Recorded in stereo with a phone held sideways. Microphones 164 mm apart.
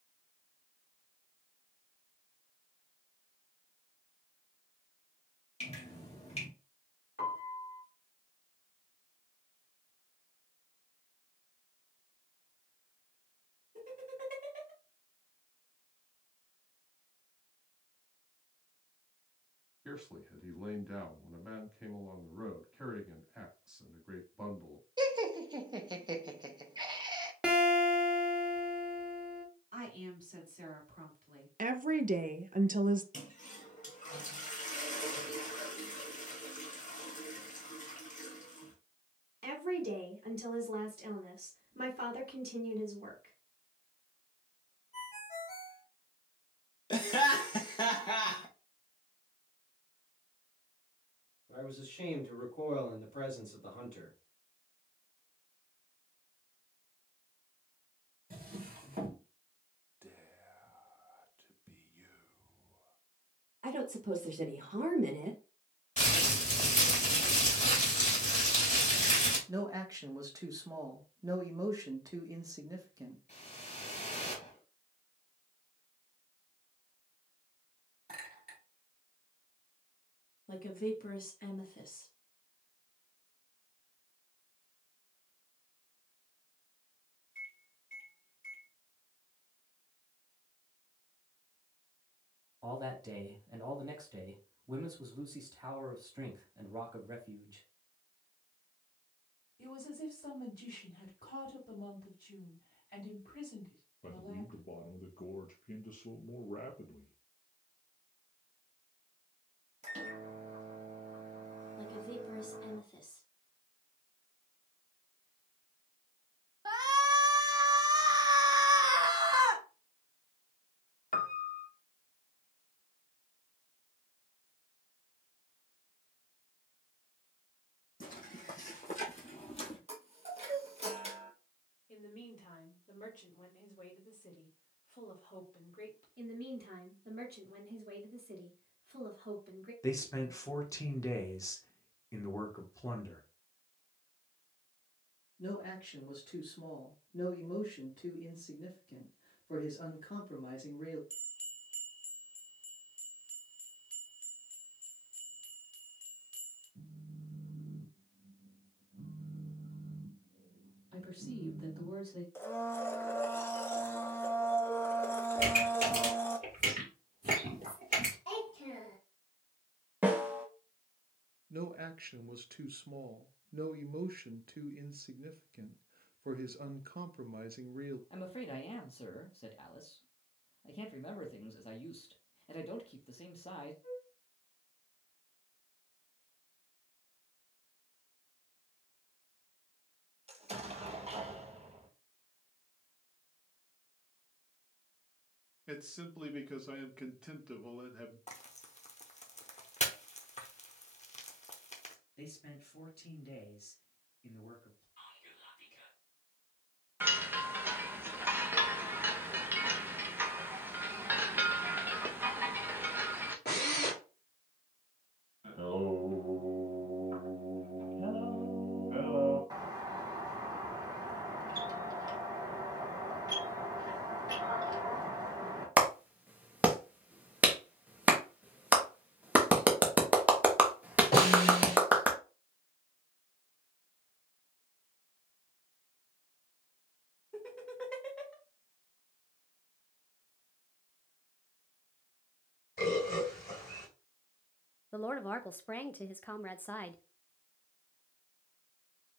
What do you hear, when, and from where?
5.6 s dripping: 40° left (ahead or behind), 2 m
7.2 s a piano: 75° left (ahead or behind), 1.5 m
13.8 s laughter: 55° right (ahead or behind), 2 m
19.9 s a man speaking: 5° right (ahead or behind), 1.7 m
25.0 s laughter: 25° right (ahead or behind), 0.7 m
27.4 s a guitar: 5° right (ahead or behind), 1.3 m
29.7 s a woman speaking: 55° right (ahead or behind), 2.5 m
31.6 s a woman speaking: 55° right (ahead or behind), 0.5 m
33.1 s a toilet flushing: 50° left (ahead or behind), 0.9 m
39.4 s a woman speaking: 75° right (ahead or behind), 2 m
44.9 s a ringtone: 45° left (ahead or behind), 1.6 m
46.9 s laughter: 30° left (ahead or behind), 0.8 m
51.5 s a man speaking: 60° left (ahead or behind), 2 m
58.3 s a drawer: 60° right (ahead or behind), 1.5 m
60.0 s whispering: 10° right (ahead or behind), 0.6 m
63.6 s a woman speaking: 50° right (ahead or behind), 1.0 m
66.0 s crumpling: 45° left (ahead or behind), 2.5 m
69.5 s a man speaking: 20° right (ahead or behind), 1.1 m
73.3 s a whoosh: 45° left (ahead or behind), 3 m
78.1 s a clink: 70° right (ahead or behind), 2 m
80.5 s a woman speaking: 60° left (ahead or behind), 1.2 m
87.3 s a microwave: 60° left (ahead or behind), 2.5 m
92.6 s a man speaking: 25° right (ahead or behind), 1.6 m
99.6 s a woman speaking: 70° left (ahead or behind), 2.5 m
104.0 s a man speaking: 55° left (ahead or behind), 0.7 m
109.8 s a microwave: 45° right (ahead or behind), 1.2 m
111.8 s a woman speaking: 30° left (ahead or behind), 1.7 m
116.7 s a shout: 25° right (ahead or behind), 0.8 m
121.1 s a piano: 55° left (ahead or behind), 0.6 m
128.0 s footsteps: 60° left (ahead or behind), 2.5 m; by 129.8 s 35° left (ahead or behind), 1.4 m
129.9 s a chime: 40° right (ahead or behind), 1.1 m
131.9 s a woman speaking: 50° left (ahead or behind), 1.7 m
136.2 s a woman speaking: 75° right (ahead or behind), 1.9 m
139.8 s a man speaking: 20° left (ahead or behind), 0.9 m
145.4 s a man speaking: 50° left (ahead or behind), 1.6 m
151.1 s a bell: 5° left (ahead or behind), 1.3 m
156.8 s a phone buzzing: 70° right (ahead or behind), 0.6 m
160.9 s a woman speaking: 40° right (ahead or behind), 1.9 m
162.3 s a blender: 15° left (ahead or behind), 0.7 m
165.4 s a pop: 55° right (ahead or behind), 2.0 m
168.2 s a child speaking: 45° left (ahead or behind), 2.5 m
170.0 s a snare drum: 10° right (ahead or behind), 0.9 m
171.5 s a man speaking: 65° right (ahead or behind), 0.6 m
178.1 s a man speaking: 35° left (ahead or behind), 1.0 m
183.8 s a flute: 60° left (ahead or behind), 1.3 m
190.3 s an explosion: 40° right (ahead or behind), 0.8 m
195.7 s a man speaking: 5° right (ahead or behind), 1.1 m
198.3 s frying: 45° left (ahead or behind), 0.8 m
202.2 s a man speaking: 75° left (ahead or behind), 1.6 m
205.0 s whispering: 75° left (ahead or behind), 2.5 m
207.0 s a chime: 15° right (ahead or behind), 0.6 m
213.4 s a drill: 80° left, 2 m
215.4 s singing: 45° right (ahead or behind), 2 m
219.5 s a doorbell: 25° right (ahead or behind), 1.3 m
225.8 s a clap: 10° right (ahead or behind), 0.8 m
231.1 s a snare drum: 70° left (ahead or behind), 2.5 m
237.3 s laughter: 5° left (ahead or behind), 1.3 m
242.8 s a bird: 75° left (ahead or behind), 2.5 m
244.9 s a woman speaking: 10° left (ahead or behind), 0.5 m